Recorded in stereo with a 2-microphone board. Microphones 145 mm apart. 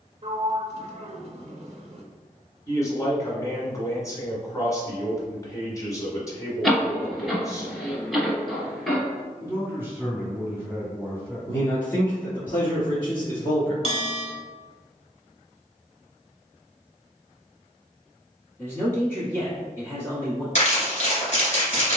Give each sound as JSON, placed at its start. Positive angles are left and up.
{"t": 0.2, "sound": "a sliding door", "side_deg": -50, "distance_m": 0.6}
{"t": 2.7, "sound": "a man speaking", "side_deg": 20, "distance_m": 1.3}
{"t": 6.6, "sound": "a door slam", "side_deg": 0, "distance_m": 1.6}
{"t": 9.4, "sound": "a man speaking", "side_deg": -15, "distance_m": 1.8}
{"t": 11.5, "sound": "a man speaking", "side_deg": 30, "distance_m": 1.9}
{"t": 13.8, "sound": "a bell", "side_deg": 45, "distance_m": 0.8}
{"t": 18.6, "sound": "a man speaking", "side_deg": 15, "distance_m": 1.4}
{"t": 20.6, "sound": "crumpling", "side_deg": 55, "distance_m": 1.8}